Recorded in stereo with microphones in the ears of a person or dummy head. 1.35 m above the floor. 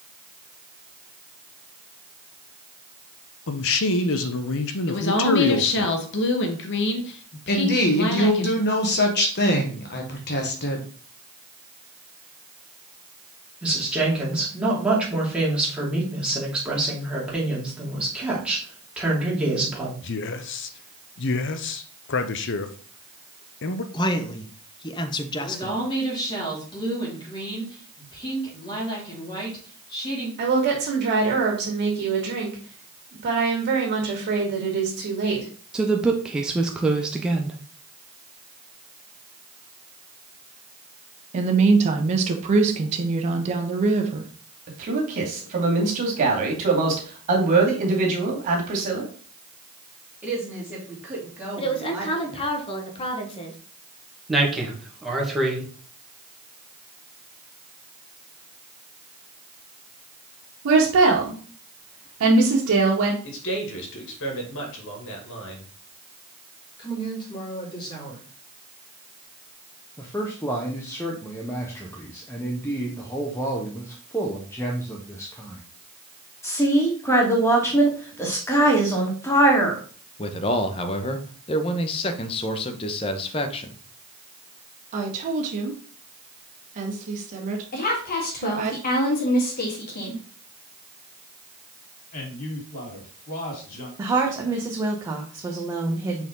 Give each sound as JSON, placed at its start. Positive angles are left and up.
{"t": 3.5, "sound": "a man speaking", "side_deg": 65, "distance_m": 0.8}
{"t": 4.9, "sound": "a woman speaking", "side_deg": 60, "distance_m": 1.4}
{"t": 7.5, "sound": "a woman speaking", "side_deg": 45, "distance_m": 1.3}
{"t": 13.6, "sound": "a woman speaking", "side_deg": -10, "distance_m": 2.5}
{"t": 20.0, "sound": "a man speaking", "side_deg": 55, "distance_m": 0.7}
{"t": 23.9, "sound": "a man speaking", "side_deg": 20, "distance_m": 0.9}
{"t": 25.4, "sound": "a woman speaking", "side_deg": 25, "distance_m": 2.5}
{"t": 30.4, "sound": "a woman speaking", "side_deg": -55, "distance_m": 2.5}
{"t": 35.7, "sound": "a woman speaking", "side_deg": -10, "distance_m": 0.6}
{"t": 41.3, "sound": "a woman speaking", "side_deg": -40, "distance_m": 1.3}
{"t": 44.7, "sound": "a man speaking", "side_deg": -45, "distance_m": 2.5}
{"t": 50.2, "sound": "a woman speaking", "side_deg": -10, "distance_m": 3.0}
{"t": 51.6, "sound": "a woman speaking", "side_deg": 25, "distance_m": 1.3}
{"t": 54.3, "sound": "a man speaking", "side_deg": -5, "distance_m": 1.9}
{"t": 60.6, "sound": "a woman speaking", "side_deg": -80, "distance_m": 1.7}
{"t": 63.2, "sound": "a man speaking", "side_deg": 65, "distance_m": 2.5}
{"t": 66.8, "sound": "a man speaking", "side_deg": 20, "distance_m": 3.0}
{"t": 70.0, "sound": "a man speaking", "side_deg": 10, "distance_m": 0.8}
{"t": 76.4, "sound": "a woman speaking", "side_deg": 10, "distance_m": 1.9}
{"t": 80.2, "sound": "a man speaking", "side_deg": 25, "distance_m": 0.8}
{"t": 84.9, "sound": "a woman speaking", "side_deg": -45, "distance_m": 1.7}
{"t": 87.7, "sound": "a woman speaking", "side_deg": 45, "distance_m": 1.9}
{"t": 92.1, "sound": "a man speaking", "side_deg": 40, "distance_m": 4.0}
{"t": 94.0, "sound": "a woman speaking", "side_deg": -20, "distance_m": 0.9}